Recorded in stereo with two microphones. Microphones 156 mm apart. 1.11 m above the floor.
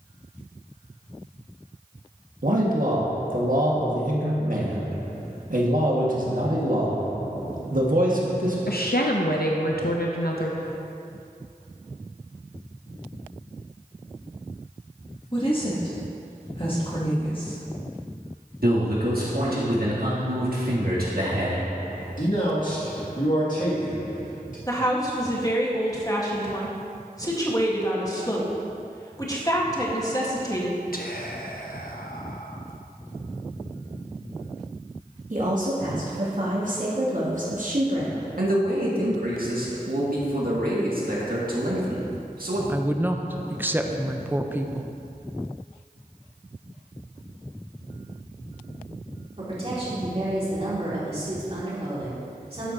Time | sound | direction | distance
2.4 | a man speaking | 60° right (ahead or behind) | 1.7 m
8.7 | a woman speaking | 80° left | 0.7 m
15.3 | a woman speaking | 35° left (ahead or behind) | 1.2 m
18.6 | a man speaking | 75° right (ahead or behind) | 3 m
22.2 | a man speaking | 55° left (ahead or behind) | 2.5 m
24.7 | a woman speaking | 20° left (ahead or behind) | 1.6 m
30.9 | whispering | 70° left (ahead or behind) | 0.9 m
35.3 | a woman speaking | 55° right (ahead or behind) | 2.5 m
38.4 | a man speaking | 70° right (ahead or behind) | 2 m
42.7 | a woman speaking | 15° right (ahead or behind) | 0.6 m
49.4 | a woman speaking | 40° right (ahead or behind) | 3.5 m